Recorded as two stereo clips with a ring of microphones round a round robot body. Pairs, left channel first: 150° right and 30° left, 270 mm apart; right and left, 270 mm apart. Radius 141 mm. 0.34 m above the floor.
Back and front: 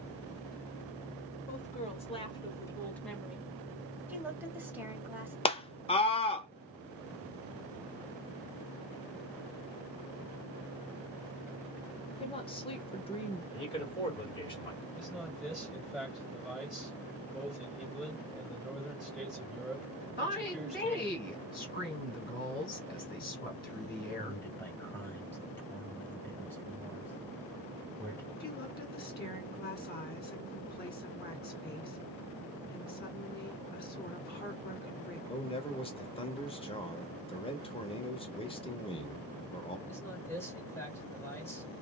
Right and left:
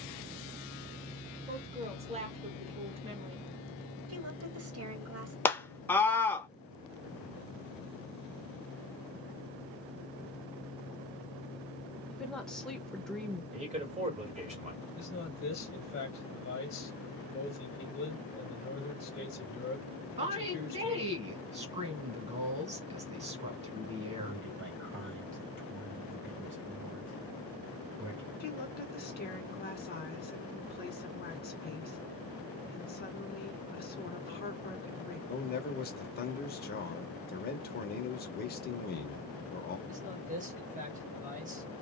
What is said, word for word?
Both girls laughed over the old memory. He looked at the staring glass. Ah! He could not sleep for dreaming. He could afford litigation money. Is not this, in fact, the ice, both in England and the northern states of Europe? Ay day! Screamed the gulls as they swept through the air. By crimes that torn against the north. He looked at the staring glass eyes and the place of wax face, and suddenly a sort of heartbroken ring. Oh, never was the thunder's jar, the red tornado's wasting wing, or all. Is not this, in fact, the ice?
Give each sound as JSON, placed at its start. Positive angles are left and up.
{"t": 1.5, "sound": "a woman speaking", "azimuth_deg": 155, "distance_m": 1.6}
{"t": 4.1, "sound": "a woman speaking", "azimuth_deg": 110, "distance_m": 1.5}
{"t": 5.5, "sound": "a scream", "azimuth_deg": -160, "distance_m": 0.9}
{"t": 12.1, "sound": "a woman speaking", "azimuth_deg": -175, "distance_m": 0.9}
{"t": 13.5, "sound": "a man speaking", "azimuth_deg": 145, "distance_m": 2.0}
{"t": 14.9, "sound": "a man speaking", "azimuth_deg": -55, "distance_m": 1.3}
{"t": 20.2, "sound": "a woman speaking", "azimuth_deg": 155, "distance_m": 1.9}
{"t": 24.2, "sound": "a man speaking", "azimuth_deg": 130, "distance_m": 1.7}
{"t": 28.4, "sound": "a woman speaking", "azimuth_deg": -120, "distance_m": 1.6}
{"t": 35.3, "sound": "a man speaking", "azimuth_deg": -95, "distance_m": 1.0}
{"t": 39.9, "sound": "a man speaking", "azimuth_deg": 135, "distance_m": 1.6}